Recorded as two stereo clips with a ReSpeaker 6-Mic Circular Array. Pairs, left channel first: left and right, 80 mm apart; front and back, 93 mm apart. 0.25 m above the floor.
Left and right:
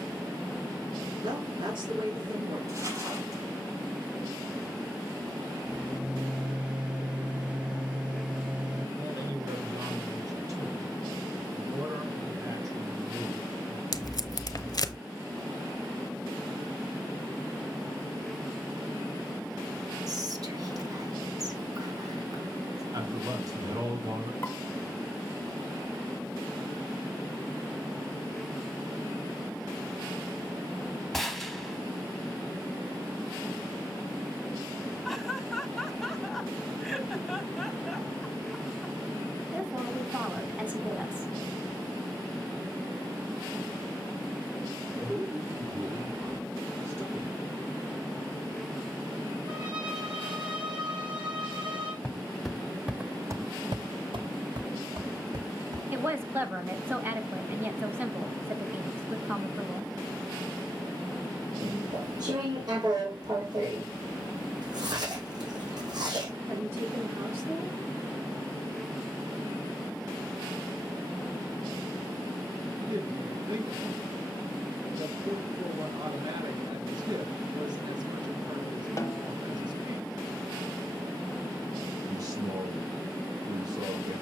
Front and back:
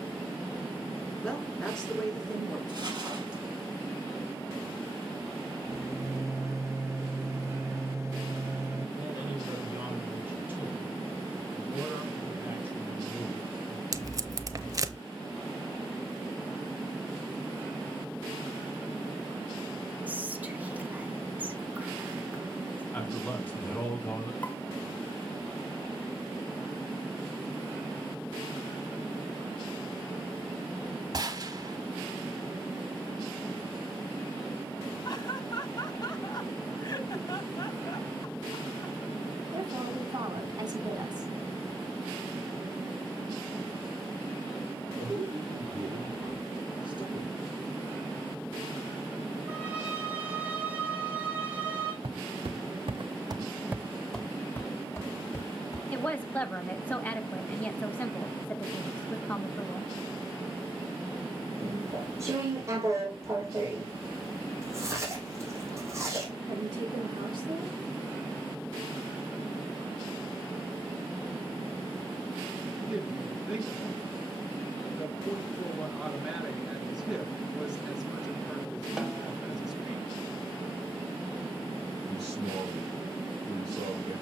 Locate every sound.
1.2 s a woman speaking: 80° right, 3.5 m; by 2.6 s 90° right, 4 m
2.7 s crumpling: 140° right, 5 m
5.7 s a microwave: 155° right, 1.0 m
9.0 s a man speaking: 120° right, 2.5 m
13.9 s tape being pulled: 130° left, 0.7 m
20.1 s whispering: 110° right, 1.9 m
22.9 s a man speaking: 65° right, 2.5 m
24.4 s a pop: 50° left, 1.6 m
31.1 s a gunshot: 175° left, 1.2 m
35.0 s laughter: straight ahead, 1.4 m
39.5 s a woman speaking: 160° right, 2 m
45.0 s a man speaking: 150° right, 5 m
49.5 s a violin: 105° right, 3 m
52.0 s footsteps: 170° left, 1.5 m; by 55.8 s 55° right, 2.5 m
55.9 s a woman speaking: 55° right, 1.4 m
61.6 s chewing: 120° right, 3 m
66.5 s a woman speaking: 140° right, 4 m
72.8 s a woman speaking: 95° right, 2.5 m
79.0 s a snare drum: 100° left, 0.8 m
82.1 s a man speaking: 130° right, 5 m